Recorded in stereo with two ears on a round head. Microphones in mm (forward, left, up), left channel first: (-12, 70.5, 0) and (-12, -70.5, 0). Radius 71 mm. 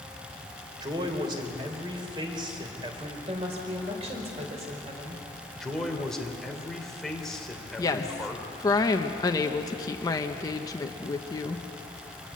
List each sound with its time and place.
0.8 s a man speaking: 30° right (ahead or behind), 3 m
3.3 s a woman speaking: 40° right (ahead or behind), 4.5 m
5.6 s a man speaking: 5° left (ahead or behind), 3 m
7.8 s a woman speaking: 25° left (ahead or behind), 1.0 m